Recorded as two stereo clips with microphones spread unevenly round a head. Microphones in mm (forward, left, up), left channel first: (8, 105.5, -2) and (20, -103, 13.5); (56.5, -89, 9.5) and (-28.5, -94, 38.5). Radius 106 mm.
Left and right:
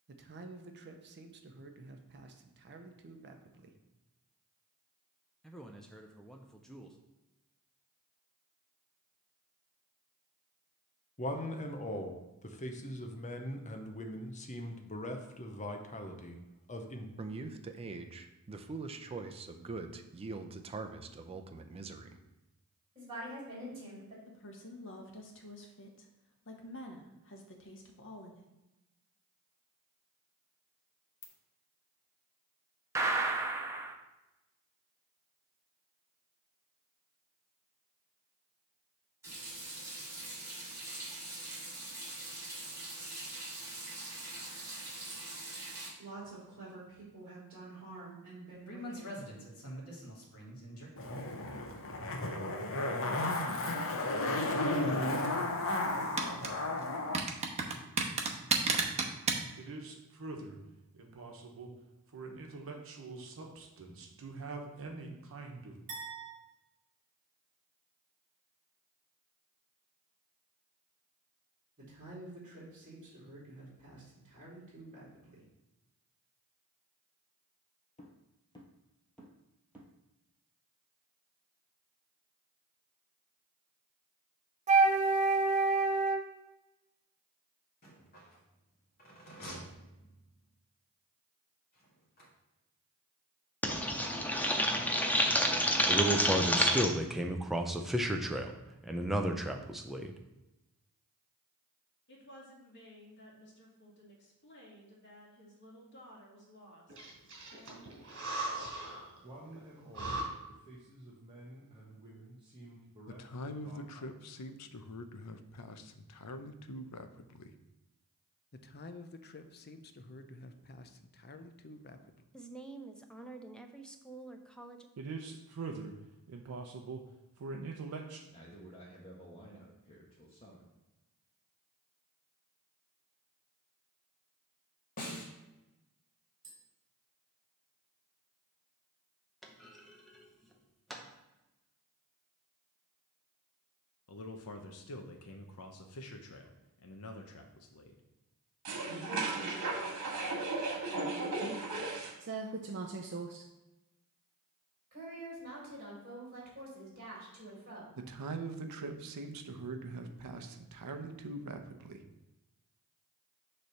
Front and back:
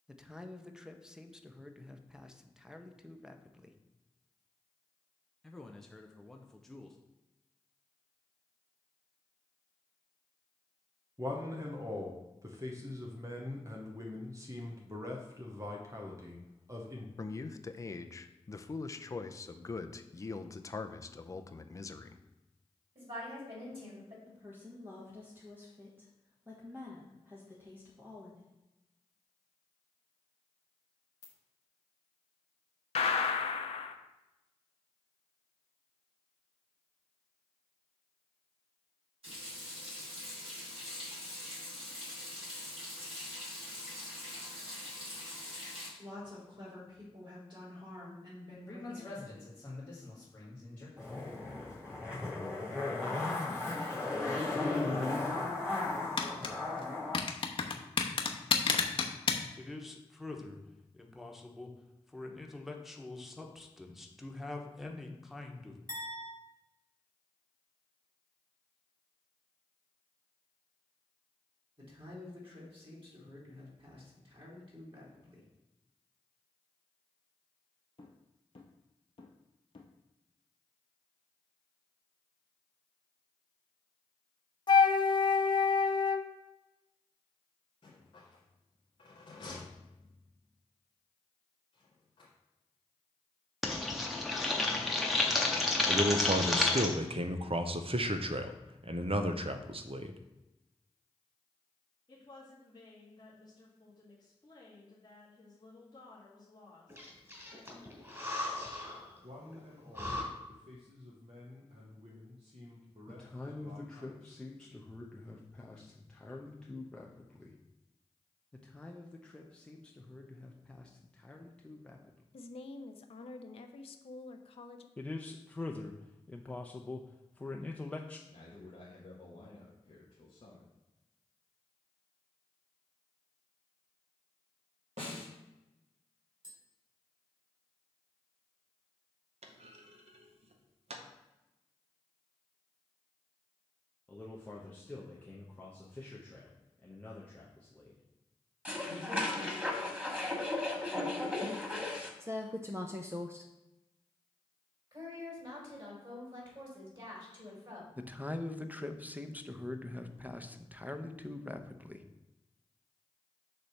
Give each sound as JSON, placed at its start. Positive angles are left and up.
{"t": 0.1, "sound": "a man speaking", "azimuth_deg": -75, "distance_m": 0.8}
{"t": 5.4, "sound": "a man speaking", "azimuth_deg": 20, "distance_m": 0.5}
{"t": 11.2, "sound": "a man speaking", "azimuth_deg": 115, "distance_m": 0.7}
{"t": 17.2, "sound": "a man speaking", "azimuth_deg": -25, "distance_m": 0.6}
{"t": 22.9, "sound": "a woman speaking", "azimuth_deg": -155, "distance_m": 4.0}
{"t": 24.3, "sound": "a woman speaking", "azimuth_deg": 100, "distance_m": 1.2}
{"t": 31.2, "sound": "a ringtone", "azimuth_deg": 55, "distance_m": 1.1}
{"t": 33.0, "sound": "a gunshot", "azimuth_deg": -10, "distance_m": 0.6}
{"t": 39.2, "sound": "a running tap", "azimuth_deg": -165, "distance_m": 3.0}
{"t": 46.0, "sound": "a woman speaking", "azimuth_deg": -140, "distance_m": 3.0}
{"t": 48.7, "sound": "a man speaking", "azimuth_deg": 80, "distance_m": 2.0}
{"t": 51.0, "sound": "a zipper", "azimuth_deg": 90, "distance_m": 0.8}
{"t": 56.2, "sound": "tapping", "azimuth_deg": -25, "distance_m": 0.9}
{"t": 59.6, "sound": "a man speaking", "azimuth_deg": -75, "distance_m": 1.2}
{"t": 65.9, "sound": "a clink", "azimuth_deg": -140, "distance_m": 4.0}
{"t": 71.8, "sound": "a man speaking", "azimuth_deg": -145, "distance_m": 3.0}
{"t": 78.0, "sound": "footsteps", "azimuth_deg": 50, "distance_m": 1.3}
{"t": 84.7, "sound": "a flute", "azimuth_deg": -25, "distance_m": 0.6}
{"t": 87.8, "sound": "a rattle", "azimuth_deg": 45, "distance_m": 1.7}
{"t": 93.6, "sound": "frying", "azimuth_deg": 175, "distance_m": 0.5}
{"t": 95.9, "sound": "a man speaking", "azimuth_deg": 180, "distance_m": 0.5}
{"t": 102.1, "sound": "a woman speaking", "azimuth_deg": 55, "distance_m": 2.0}
{"t": 106.9, "sound": "breathing", "azimuth_deg": -125, "distance_m": 2.5}
{"t": 109.2, "sound": "a man speaking", "azimuth_deg": -155, "distance_m": 1.3}
{"t": 113.1, "sound": "a man speaking", "azimuth_deg": 85, "distance_m": 0.6}
{"t": 118.5, "sound": "a man speaking", "azimuth_deg": 65, "distance_m": 0.6}
{"t": 122.3, "sound": "a woman speaking", "azimuth_deg": 5, "distance_m": 0.7}
{"t": 125.0, "sound": "a man speaking", "azimuth_deg": -65, "distance_m": 0.6}
{"t": 128.3, "sound": "a man speaking", "azimuth_deg": 30, "distance_m": 1.1}
{"t": 135.0, "sound": "a snare drum", "azimuth_deg": 145, "distance_m": 1.8}
{"t": 136.4, "sound": "tapping", "azimuth_deg": -150, "distance_m": 4.0}
{"t": 139.4, "sound": "a clunk", "azimuth_deg": 180, "distance_m": 0.7}
{"t": 144.1, "sound": "a man speaking", "azimuth_deg": 80, "distance_m": 0.7}
{"t": 148.7, "sound": "dishes clattering", "azimuth_deg": -105, "distance_m": 1.6}
{"t": 152.2, "sound": "a woman speaking", "azimuth_deg": -100, "distance_m": 0.6}
{"t": 154.9, "sound": "a woman speaking", "azimuth_deg": -140, "distance_m": 3.5}
{"t": 158.0, "sound": "a man speaking", "azimuth_deg": -100, "distance_m": 0.7}